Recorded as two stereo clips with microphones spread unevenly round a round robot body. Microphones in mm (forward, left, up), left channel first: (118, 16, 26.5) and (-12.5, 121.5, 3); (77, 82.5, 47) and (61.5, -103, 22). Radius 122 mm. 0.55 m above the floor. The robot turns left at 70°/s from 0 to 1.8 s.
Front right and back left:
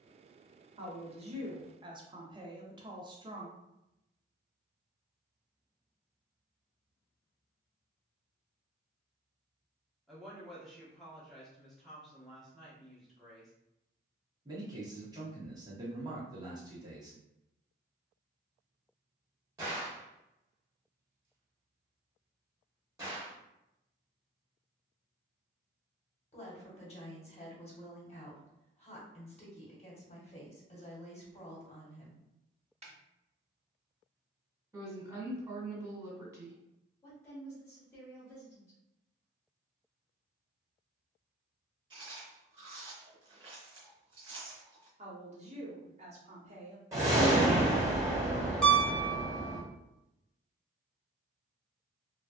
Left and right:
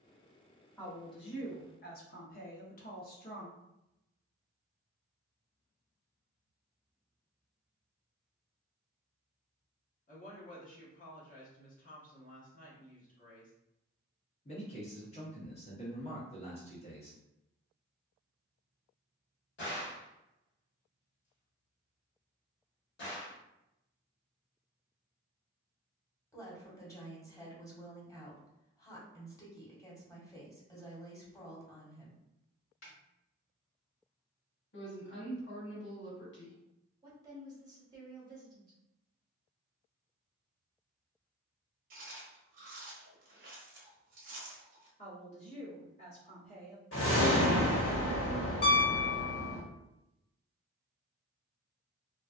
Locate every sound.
0.8 s a woman speaking: 175° left, 0.8 m; by 3.5 s 100° left, 0.8 m
10.1 s a woman speaking: 60° left, 1.4 m
14.4 s a man speaking: 120° left, 1.1 m
19.6 s a gunshot: 80° left, 1.7 m
26.3 s a woman speaking: 10° left, 1.5 m
32.8 s a snare drum: 85° left, 1.1 m
34.7 s a woman speaking: 70° left, 1.8 m
37.0 s a woman speaking: 115° right, 1.3 m
41.9 s chewing: 150° right, 0.7 m
45.0 s a woman speaking: 135° left, 1.1 m
46.9 s a whoosh: 75° left, 1.5 m
48.6 s a piano: 50° left, 1.0 m